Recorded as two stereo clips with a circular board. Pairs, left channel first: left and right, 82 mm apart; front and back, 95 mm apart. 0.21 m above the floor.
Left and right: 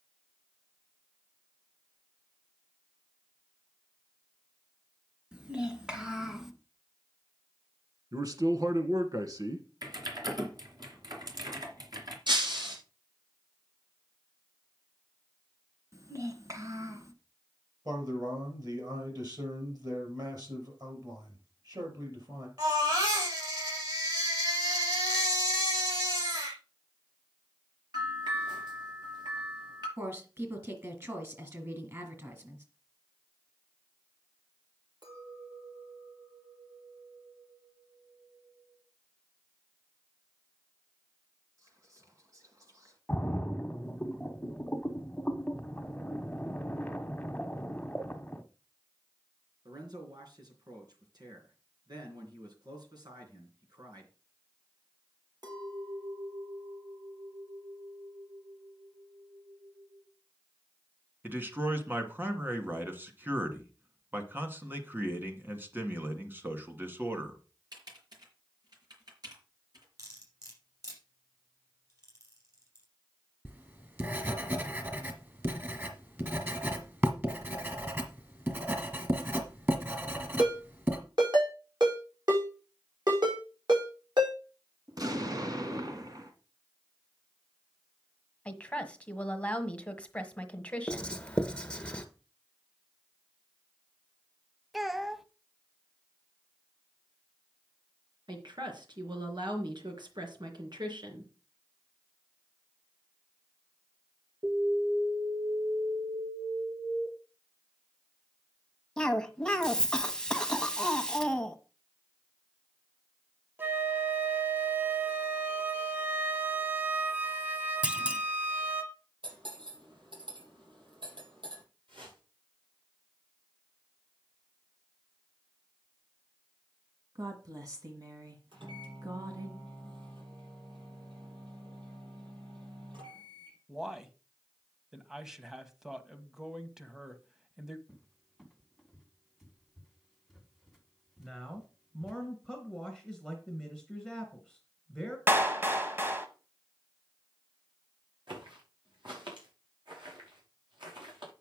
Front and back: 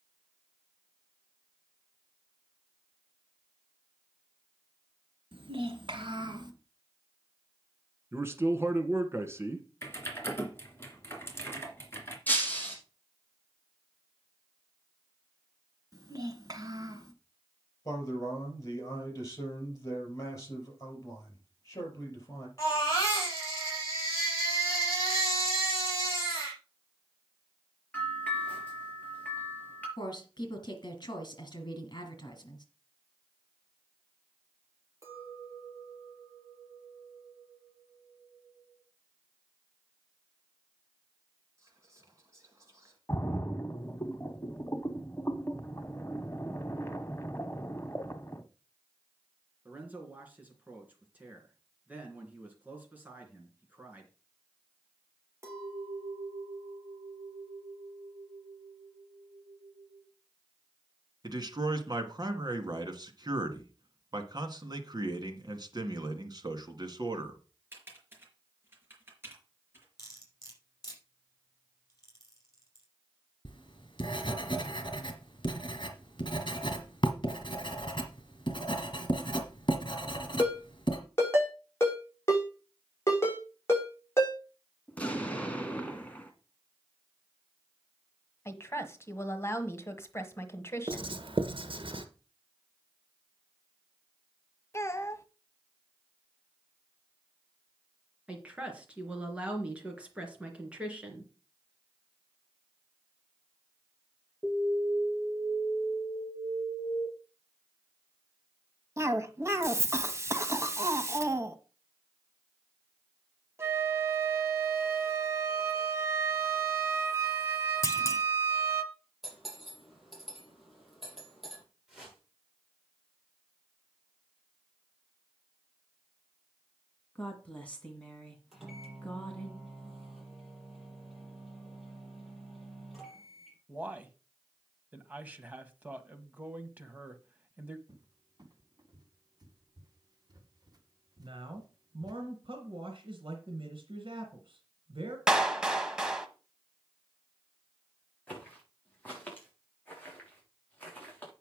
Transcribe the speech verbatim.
You're still hard at work, I see. Farther on, the eye discerned their massive outline, sharply defined. Of course, people take their choice as they're reading advertisements. Lorenzo watched his approach with terror. Then, when he was close beside him, he cried, "It destroys my primary right of security by constantly creating and stimulating social disorder." I trust you will allow me to express my contrition. I trust you will allow me to express my contrition. No, no. God bless thee, Mary. God in... Why? Then I should have thought of going to her and there... Now, Martin Pugwash is like the minister's apples. They're...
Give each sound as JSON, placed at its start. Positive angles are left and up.
{"t": 5.3, "sound": "a child speaking", "azimuth_deg": -165, "distance_m": 3.0}
{"t": 8.1, "sound": "a man speaking", "azimuth_deg": -120, "distance_m": 1.9}
{"t": 9.8, "sound": "typing on a keyboard", "azimuth_deg": -60, "distance_m": 2.5}
{"t": 12.3, "sound": "breaking glass", "azimuth_deg": -70, "distance_m": 3.5}
{"t": 15.9, "sound": "a child speaking", "azimuth_deg": -135, "distance_m": 1.6}
{"t": 17.9, "sound": "a man speaking", "azimuth_deg": -55, "distance_m": 5.5}
{"t": 22.6, "sound": "a baby crying", "azimuth_deg": -55, "distance_m": 6.0}
{"t": 27.9, "sound": "a bell", "azimuth_deg": -75, "distance_m": 5.0}
{"t": 30.0, "sound": "a woman speaking", "azimuth_deg": -40, "distance_m": 3.0}
{"t": 35.0, "sound": "a clink", "azimuth_deg": -120, "distance_m": 4.5}
{"t": 41.6, "sound": "whispering", "azimuth_deg": -130, "distance_m": 3.0}
{"t": 43.1, "sound": "a splash", "azimuth_deg": 35, "distance_m": 1.0}
{"t": 49.6, "sound": "a man speaking", "azimuth_deg": -110, "distance_m": 3.5}
{"t": 55.4, "sound": "a clink", "azimuth_deg": -120, "distance_m": 4.5}
{"t": 61.2, "sound": "a man speaking", "azimuth_deg": -150, "distance_m": 1.8}
{"t": 67.7, "sound": "typing on a keyboard", "azimuth_deg": -115, "distance_m": 4.5}
{"t": 70.0, "sound": "cutlery clinking", "azimuth_deg": -50, "distance_m": 4.5}
{"t": 73.5, "sound": "writing", "azimuth_deg": -30, "distance_m": 2.0}
{"t": 80.4, "sound": "a ringtone", "azimuth_deg": -65, "distance_m": 5.0}
{"t": 84.9, "sound": "an explosion", "azimuth_deg": -70, "distance_m": 1.5}
{"t": 88.5, "sound": "a woman speaking", "azimuth_deg": 30, "distance_m": 1.4}
{"t": 90.9, "sound": "writing", "azimuth_deg": 165, "distance_m": 1.4}
{"t": 94.7, "sound": "a child speaking", "azimuth_deg": -5, "distance_m": 0.6}
{"t": 98.3, "sound": "a woman speaking", "azimuth_deg": -105, "distance_m": 3.0}
{"t": 104.4, "sound": "an alarm", "azimuth_deg": -95, "distance_m": 4.5}
{"t": 109.0, "sound": "a cough", "azimuth_deg": 160, "distance_m": 1.2}
{"t": 113.6, "sound": "a flute", "azimuth_deg": -140, "distance_m": 1.3}
{"t": 117.8, "sound": "a clunk", "azimuth_deg": -25, "distance_m": 1.2}
{"t": 119.2, "sound": "cutlery clinking", "azimuth_deg": -90, "distance_m": 4.5}
{"t": 121.9, "sound": "a whoosh", "azimuth_deg": -95, "distance_m": 6.0}
{"t": 127.2, "sound": "a woman speaking", "azimuth_deg": -75, "distance_m": 1.7}
{"t": 128.5, "sound": "a microwave", "azimuth_deg": -90, "distance_m": 5.5}
{"t": 133.7, "sound": "a man speaking", "azimuth_deg": -165, "distance_m": 1.1}
{"t": 137.9, "sound": "a cupboard door", "azimuth_deg": -175, "distance_m": 1.8}
{"t": 141.2, "sound": "a man speaking", "azimuth_deg": -175, "distance_m": 2.0}
{"t": 145.3, "sound": "a clap", "azimuth_deg": -110, "distance_m": 1.1}
{"t": 148.3, "sound": "footsteps", "azimuth_deg": -75, "distance_m": 7.0}